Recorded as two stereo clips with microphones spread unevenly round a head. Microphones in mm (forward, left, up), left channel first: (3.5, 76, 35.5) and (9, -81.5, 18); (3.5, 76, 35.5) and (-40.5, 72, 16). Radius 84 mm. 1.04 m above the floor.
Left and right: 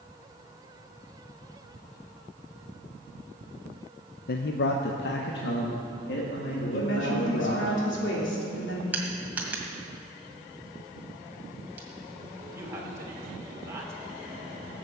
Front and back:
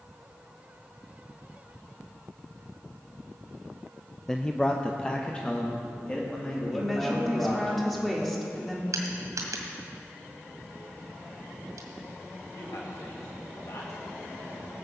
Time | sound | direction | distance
4.3 | a man speaking | 100° left | 0.6 m
6.7 | a woman speaking | 95° left | 3.5 m
8.9 | crushing | 170° right | 1.9 m
12.5 | a man speaking | 15° right | 3 m